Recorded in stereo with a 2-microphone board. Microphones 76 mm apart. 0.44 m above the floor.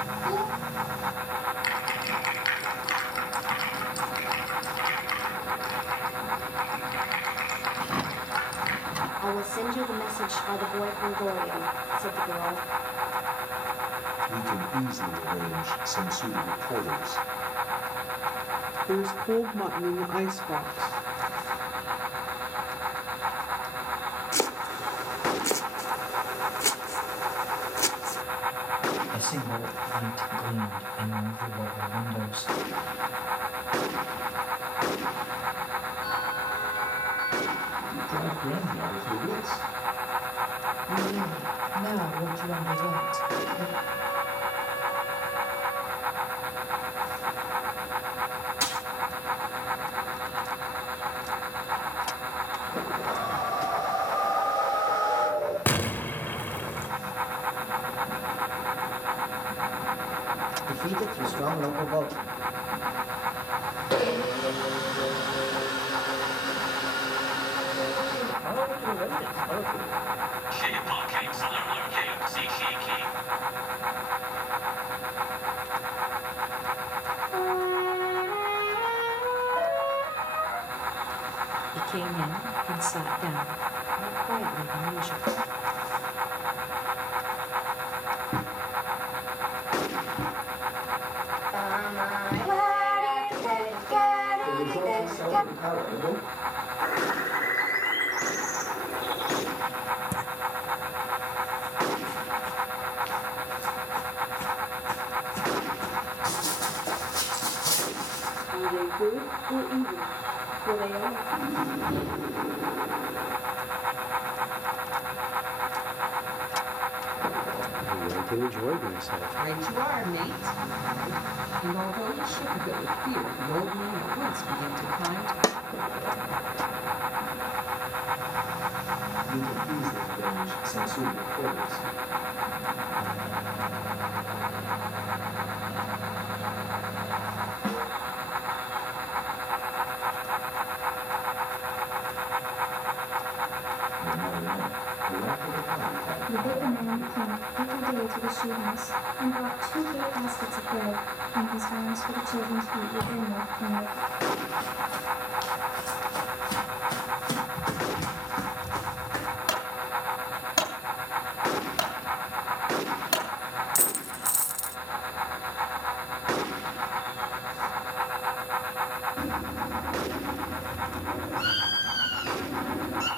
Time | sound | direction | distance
0.2 | a child speaking | 80° right | 2.5 m
1.6 | typing on a keyboard | 85° left | 8 m
7.8 | a drawer | 20° right (ahead or behind) | 0.8 m
9.2 | a woman speaking | 15° left (ahead or behind) | 1.1 m
14.3 | a man speaking | 60° right (ahead or behind) | 2 m
18.9 | a woman speaking | 10° right (ahead or behind) | 0.9 m
24.3 | chopping | 40° left (ahead or behind) | 0.8 m
29.1 | a man speaking | 20° left (ahead or behind) | 3 m
36.0 | a bell | 75° left (ahead or behind) | 6.5 m
37.8 | a man speaking | 65° left (ahead or behind) | 4.5 m
40.9 | a woman speaking | 65° left (ahead or behind) | 2 m
42.7 | a flute | 80° left | 6.5 m
48.6 | a splash | 35° right (ahead or behind) | 5.5 m
53.1 | a whoosh | 60° left (ahead or behind) | 6.5 m
55.7 | an explosion | 25° left (ahead or behind) | 0.6 m
60.7 | a man speaking | 60° right (ahead or behind) | 2 m
63.9 | a blender | 80° left | 3.5 m
68.5 | a man speaking | 30° left (ahead or behind) | 1.7 m
70.5 | whispering | 10° left (ahead or behind) | 3.5 m
77.3 | a trumpet | 70° left (ahead or behind) | 10 m
79.6 | a bell | 35° left (ahead or behind) | 6.5 m
81.8 | a woman speaking | 10° left (ahead or behind) | 1.4 m
85.3 | a snare drum | 55° right (ahead or behind) | 0.8 m
88.3 | a thud | 90° left | 9.5 m
91.5 | singing | 5° left (ahead or behind) | 0.5 m
94.4 | a woman speaking | 75° left (ahead or behind) | 7.5 m
96.8 | a bird | 50° left (ahead or behind) | 6 m
100.1 | footsteps | 55° right (ahead or behind) | 1.3 m
106.2 | running footsteps | 65° left (ahead or behind) | 7.5 m
108.5 | a woman speaking | 20° right (ahead or behind) | 5 m
111.3 | a whoosh | 85° right | 2 m
117.8 | a man speaking | 5° right (ahead or behind) | 0.8 m
119.4 | a woman speaking | 70° right (ahead or behind) | 3 m
125.4 | a snare drum | 50° left (ahead or behind) | 0.5 m
129.3 | a man speaking | 75° left (ahead or behind) | 6.5 m
133.0 | a microwave | 5° left (ahead or behind) | 1.6 m
137.6 | a snare drum | 20° left (ahead or behind) | 3.5 m
144.0 | a man speaking | 75° left (ahead or behind) | 8.5 m
146.3 | a woman speaking | 45° left (ahead or behind) | 7.5 m
153.0 | footsteps | 85° left | 6.5 m
159.5 | a clunk | 65° left (ahead or behind) | 3 m
163.8 | a dropped coin | 5° left (ahead or behind) | 0.8 m
169.2 | a bird | 55° left (ahead or behind) | 5.5 m